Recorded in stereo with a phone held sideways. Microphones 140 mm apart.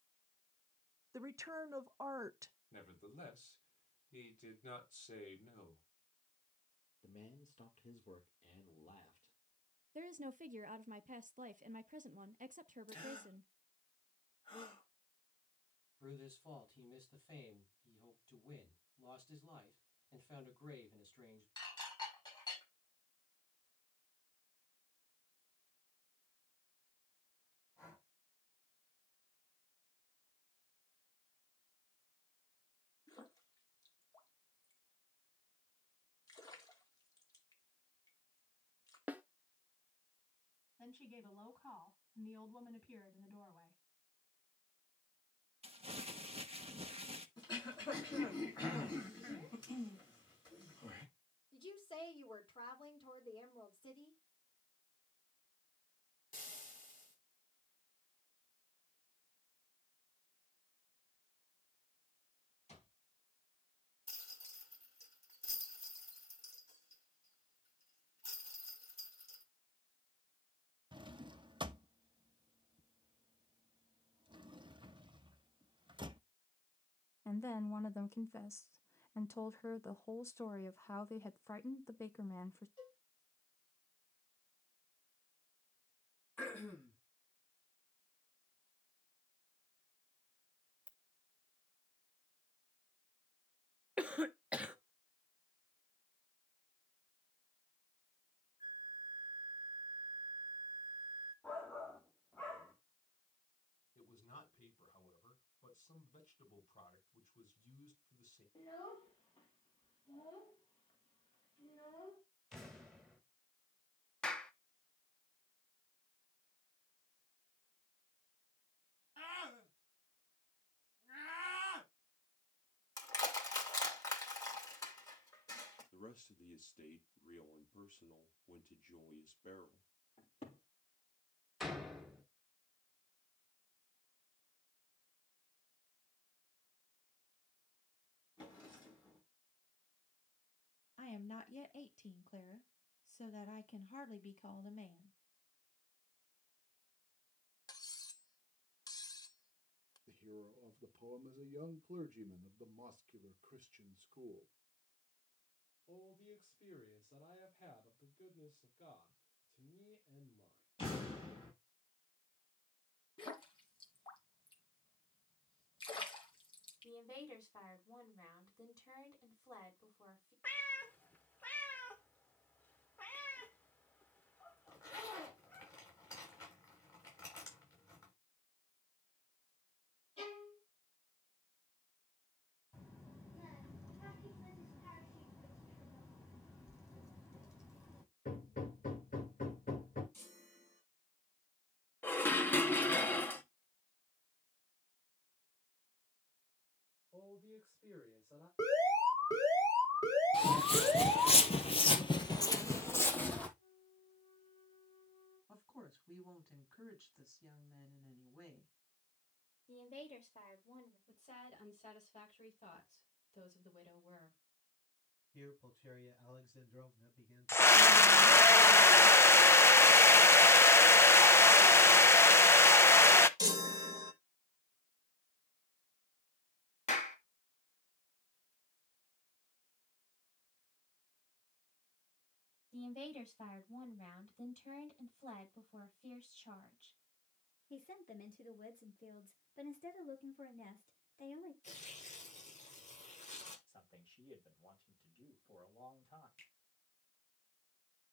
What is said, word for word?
The return of art. Nevertheless, he did not say no. The man stopped his work and laughed. There is no figure out of my past life in my present one, except Herbert Grayson. Through this fault, he missed the fame he hoped to win, lost his life, and found a grave in a strange... Then she gave a low call, and the old woman appeared in the doorway. Did you say you were traveling toward the Emerald City? And then one of them confessed and told her the whole story of how they had frightened the baker man for... It was not paper, however, but some vegetable product which was used for the same... No. No. No. Ah! Ah! The rest of the estate, real and personal, went to Julius Barrow. I am not yet eighteen, Clara, so that I can hardly be called a man. The hero of the poem is a young clergyman of the Muscular Christian School. Oh, the experience that I have had of the goodness of God to me and mine. The invaders fired one round, then turned and fled before a few... Oh, the experience that I... Of course, we won't encourage this young man in any way. The invaders fired one... With sad, unsatisfactory thoughts, those of the widow were. Here, Pulcheria Alexandrovna began to... The invaders fired one round, then turned and fled before a fierce charge. He sent them into the woods and fields, but instead of looking for a nest, they only... Something she had been wanting to do for a long time.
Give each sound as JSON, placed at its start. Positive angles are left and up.
{"t": 1.1, "sound": "a woman speaking", "side_deg": -25, "distance_m": 0.6}
{"t": 2.7, "sound": "a man speaking", "side_deg": 70, "distance_m": 3.5}
{"t": 7.0, "sound": "a man speaking", "side_deg": 60, "distance_m": 1.6}
{"t": 9.9, "sound": "a woman speaking", "side_deg": -70, "distance_m": 0.6}
{"t": 12.9, "sound": "a gasp", "side_deg": 40, "distance_m": 2.0}
{"t": 16.0, "sound": "a man speaking", "side_deg": 30, "distance_m": 6.0}
{"t": 21.6, "sound": "dishes clattering", "side_deg": 30, "distance_m": 4.0}
{"t": 27.8, "sound": "breathing", "side_deg": 20, "distance_m": 6.0}
{"t": 33.1, "sound": "a splash", "side_deg": 25, "distance_m": 1.8}
{"t": 39.1, "sound": "a snare drum", "side_deg": -10, "distance_m": 0.6}
{"t": 40.8, "sound": "a woman speaking", "side_deg": 20, "distance_m": 8.0}
{"t": 45.6, "sound": "crumpling", "side_deg": -45, "distance_m": 0.9}
{"t": 47.4, "sound": "throat clearing", "side_deg": 35, "distance_m": 6.0}
{"t": 51.5, "sound": "a woman speaking", "side_deg": 40, "distance_m": 2.5}
{"t": 56.3, "sound": "frying", "side_deg": 85, "distance_m": 3.5}
{"t": 62.7, "sound": "an alarm clock", "side_deg": 55, "distance_m": 4.5}
{"t": 64.1, "sound": "a rattle", "side_deg": -45, "distance_m": 1.8}
{"t": 70.9, "sound": "a drawer", "side_deg": -35, "distance_m": 0.6}
{"t": 77.2, "sound": "a woman speaking", "side_deg": 20, "distance_m": 0.6}
{"t": 82.8, "sound": "a cowbell", "side_deg": 30, "distance_m": 7.0}
{"t": 86.4, "sound": "throat clearing", "side_deg": 15, "distance_m": 7.5}
{"t": 90.9, "sound": "a ringtone", "side_deg": -10, "distance_m": 1.3}
{"t": 94.0, "sound": "a cough", "side_deg": -10, "distance_m": 1.0}
{"t": 98.6, "sound": "a flute", "side_deg": 70, "distance_m": 1.0}
{"t": 101.4, "sound": "a shout", "side_deg": 10, "distance_m": 2.0}
{"t": 104.0, "sound": "a man speaking", "side_deg": 70, "distance_m": 3.5}
{"t": 108.5, "sound": "a child speaking", "side_deg": 35, "distance_m": 1.4}
{"t": 112.5, "sound": "an explosion", "side_deg": 0, "distance_m": 2.5}
{"t": 114.2, "sound": "a clap", "side_deg": 5, "distance_m": 1.0}
{"t": 119.2, "sound": "a scream", "side_deg": 40, "distance_m": 8.5}
{"t": 123.0, "sound": "crushing", "side_deg": 25, "distance_m": 2.5}
{"t": 125.9, "sound": "a man speaking", "side_deg": 70, "distance_m": 1.7}
{"t": 130.2, "sound": "a cupboard door", "side_deg": 55, "distance_m": 3.5}
{"t": 131.6, "sound": "a door slam", "side_deg": 0, "distance_m": 1.5}
{"t": 138.4, "sound": "a drawer", "side_deg": 30, "distance_m": 7.5}
{"t": 141.0, "sound": "a woman speaking", "side_deg": 60, "distance_m": 1.4}
{"t": 147.7, "sound": "cutlery clinking", "side_deg": 30, "distance_m": 0.5}
{"t": 150.1, "sound": "a man speaking", "side_deg": -65, "distance_m": 0.8}
{"t": 155.9, "sound": "a man speaking", "side_deg": 75, "distance_m": 3.0}
{"t": 160.8, "sound": "an explosion", "side_deg": 40, "distance_m": 6.0}
{"t": 163.2, "sound": "a splash", "side_deg": 40, "distance_m": 2.0}
{"t": 166.8, "sound": "a woman speaking", "side_deg": 25, "distance_m": 5.5}
{"t": 170.4, "sound": "a cat meowing", "side_deg": 15, "distance_m": 0.8}
{"t": 174.7, "sound": "a zipper", "side_deg": 25, "distance_m": 6.0}
{"t": 180.2, "sound": "a violin", "side_deg": 45, "distance_m": 4.5}
{"t": 182.7, "sound": "a child speaking", "side_deg": 20, "distance_m": 6.5}
{"t": 188.2, "sound": "hammering", "side_deg": 85, "distance_m": 2.0}
{"t": 190.1, "sound": "a chime", "side_deg": 15, "distance_m": 7.5}
{"t": 192.0, "sound": "dishes clattering", "side_deg": 15, "distance_m": 0.9}
{"t": 197.1, "sound": "a man speaking", "side_deg": 15, "distance_m": 4.0}
{"t": 198.6, "sound": "an alarm", "side_deg": 25, "distance_m": 3.5}
{"t": 200.3, "sound": "footsteps", "side_deg": 40, "distance_m": 1.9}
{"t": 203.6, "sound": "a flute", "side_deg": 40, "distance_m": 3.5}
{"t": 205.5, "sound": "a woman speaking", "side_deg": 15, "distance_m": 6.5}
{"t": 209.7, "sound": "a woman speaking", "side_deg": 55, "distance_m": 2.5}
{"t": 211.1, "sound": "a woman speaking", "side_deg": 60, "distance_m": 4.5}
{"t": 215.3, "sound": "a man speaking", "side_deg": 25, "distance_m": 6.5}
{"t": 217.5, "sound": "a scream", "side_deg": 20, "distance_m": 0.6}
{"t": 223.4, "sound": "a chime", "side_deg": -25, "distance_m": 0.9}
{"t": 226.9, "sound": "a clap", "side_deg": 60, "distance_m": 1.5}
{"t": 232.7, "sound": "a woman speaking", "side_deg": 60, "distance_m": 5.0}
{"t": 237.7, "sound": "a woman speaking", "side_deg": 85, "distance_m": 2.5}
{"t": 241.6, "sound": "tearing paper", "side_deg": 60, "distance_m": 1.5}
{"t": 243.7, "sound": "a man speaking", "side_deg": 40, "distance_m": 5.5}
{"t": 246.4, "sound": "a finger snap", "side_deg": 10, "distance_m": 7.0}